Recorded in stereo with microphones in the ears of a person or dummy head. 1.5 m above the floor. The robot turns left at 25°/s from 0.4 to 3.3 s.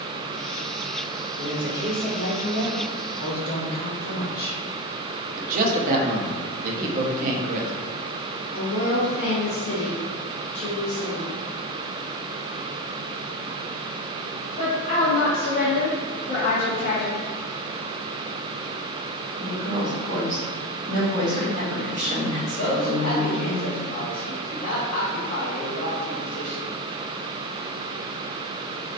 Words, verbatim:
It is a case of life and death. How strong and how for much. Just at that moment, the keeper became gripped. A world-famous city, Jerusalem. But I will not surrender, for eyes are tragic. The girl's voice, no voice could ever have shown that. Those who have the ends of the policy do not occupy a lofty position.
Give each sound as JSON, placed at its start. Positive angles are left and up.
{"t": 1.4, "sound": "a woman speaking", "azimuth_deg": -155, "distance_m": 1.7}
{"t": 5.4, "sound": "a man speaking", "side_deg": -50, "distance_m": 0.7}
{"t": 8.5, "sound": "a woman speaking", "side_deg": 75, "distance_m": 1.2}
{"t": 14.6, "sound": "a woman speaking", "side_deg": 45, "distance_m": 1.6}
{"t": 19.4, "sound": "a woman speaking", "side_deg": -30, "distance_m": 1.6}
{"t": 22.6, "sound": "a man speaking", "side_deg": 40, "distance_m": 1.6}